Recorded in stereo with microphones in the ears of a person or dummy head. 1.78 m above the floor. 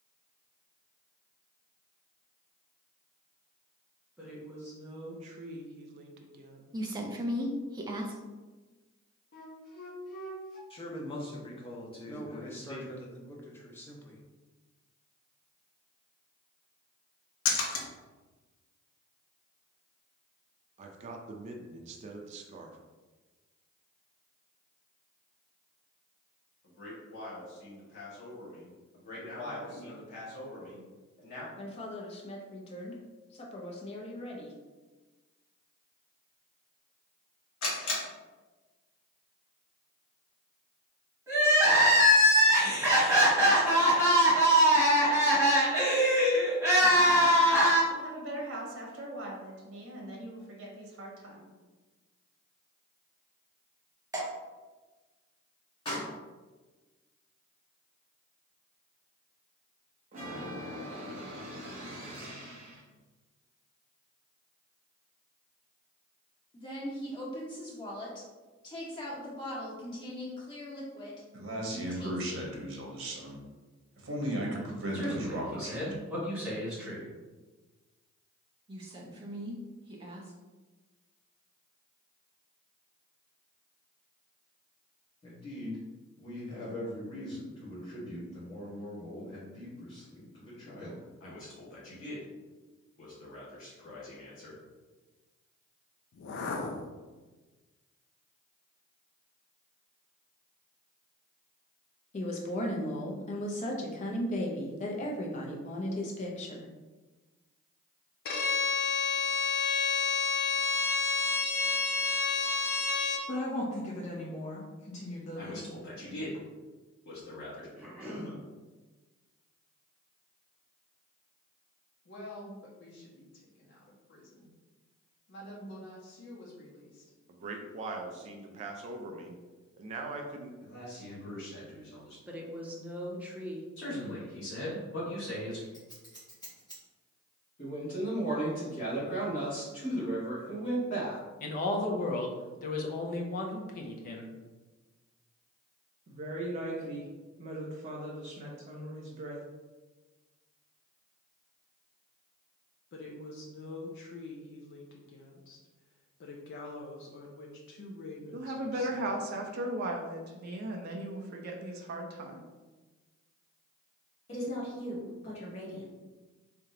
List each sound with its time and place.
4.2 s a woman speaking: 10° right (ahead or behind), 0.9 m; by 6.6 s 50° right (ahead or behind), 0.8 m
6.7 s a woman speaking: 25° right (ahead or behind), 0.5 m
9.3 s a flute: 65° left (ahead or behind), 1.0 m
10.7 s a man speaking: 30° left (ahead or behind), 0.8 m
12.1 s a man speaking: 15° left (ahead or behind), 0.7 m
17.4 s a splash: 85° left, 0.8 m
20.8 s a man speaking: 40° right (ahead or behind), 0.5 m
26.6 s a man speaking: 80° left, 1.8 m
28.9 s a man speaking: 55° left (ahead or behind), 1.6 m
31.6 s a woman speaking: 40° left (ahead or behind), 0.8 m
37.6 s a camera shutter: 80° left, 1.4 m
41.3 s crying: 15° right (ahead or behind), 2.0 m
47.9 s a woman speaking: 85° right, 1.1 m
54.1 s dripping: 20° right (ahead or behind), 0.7 m
55.9 s a pop: 30° left (ahead or behind), 1.6 m
60.1 s a chime: 45° right (ahead or behind), 1.0 m
66.5 s a woman speaking: 30° left (ahead or behind), 1.2 m
71.3 s a man speaking: 85° right, 1.1 m
74.9 s a man speaking: 10° right (ahead or behind), 1.8 m
78.7 s a woman speaking: 35° right (ahead or behind), 0.8 m
85.2 s a man speaking: 35° left (ahead or behind), 1.7 m
91.2 s a man speaking: 50° left (ahead or behind), 1.2 m
96.1 s a whoosh: 80° left, 0.5 m
102.1 s a woman speaking: 45° left (ahead or behind), 0.8 m
108.2 s a violin: 60° left (ahead or behind), 0.6 m
113.3 s a woman speaking: 40° left (ahead or behind), 0.6 m
115.4 s a man speaking: 70° left (ahead or behind), 1.2 m
117.8 s a cough: 10° left (ahead or behind), 1.4 m
122.0 s a woman speaking: 75° left (ahead or behind), 1.5 m
127.3 s a man speaking: 45° right (ahead or behind), 0.5 m
130.6 s a man speaking: 65° left (ahead or behind), 1.5 m
132.3 s a woman speaking: 5° right (ahead or behind), 0.7 m
133.8 s a man speaking: 85° left, 1.9 m
135.7 s scissors: 20° left (ahead or behind), 1.0 m
137.6 s a man speaking: 45° left (ahead or behind), 1.7 m
141.4 s a man speaking: 55° left (ahead or behind), 0.7 m
146.1 s a woman speaking: 45° right (ahead or behind), 0.6 m
152.9 s a woman speaking: 70° left (ahead or behind), 0.6 m
158.3 s a woman speaking: 60° right (ahead or behind), 0.6 m
164.3 s a woman speaking: 40° left (ahead or behind), 1.4 m